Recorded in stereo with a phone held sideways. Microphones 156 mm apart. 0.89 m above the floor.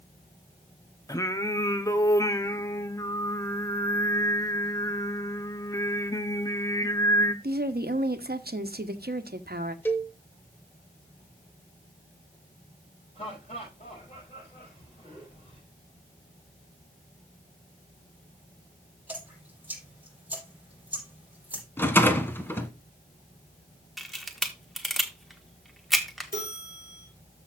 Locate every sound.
1.1 s singing: 20° left (ahead or behind), 0.9 m
7.4 s a woman speaking: 70° right (ahead or behind), 1.0 m
9.8 s a cowbell: 15° left (ahead or behind), 1.0 m
13.2 s laughter: 45° left (ahead or behind), 6.5 m
19.1 s dripping: 10° right (ahead or behind), 5.5 m
21.8 s a rattle: 15° left (ahead or behind), 1.2 m
24.0 s a camera shutter: centre (ahead or behind), 1.3 m
26.3 s a bell: 60° left (ahead or behind), 4.5 m